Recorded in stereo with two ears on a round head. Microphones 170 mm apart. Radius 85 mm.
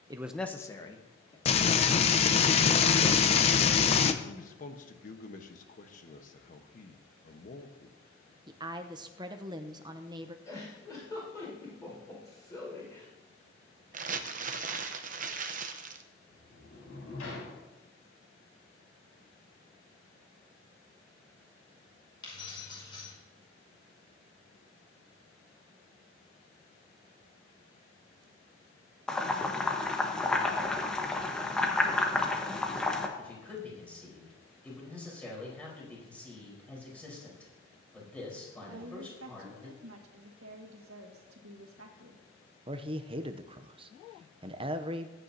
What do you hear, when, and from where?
0.1 s a man speaking: 25° right (ahead or behind), 0.6 m; by 1.4 s 30° left (ahead or behind), 2.0 m
1.4 s frying: 35° left (ahead or behind), 0.7 m
4.2 s a man speaking: 45° left (ahead or behind), 1.2 m
8.5 s a woman speaking: 20° right (ahead or behind), 0.8 m
10.4 s a giggle: 20° left (ahead or behind), 5 m
13.9 s crumpling: 45° right (ahead or behind), 0.8 m
16.3 s a sliding door: 80° left, 4.5 m
22.2 s keys jangling: 25° left (ahead or behind), 5 m
29.1 s boiling: 5° left (ahead or behind), 1.2 m
33.2 s a man speaking: 5° left (ahead or behind), 4.5 m
38.7 s a woman speaking: 80° right, 2 m
42.7 s a man speaking: 30° right (ahead or behind), 0.6 m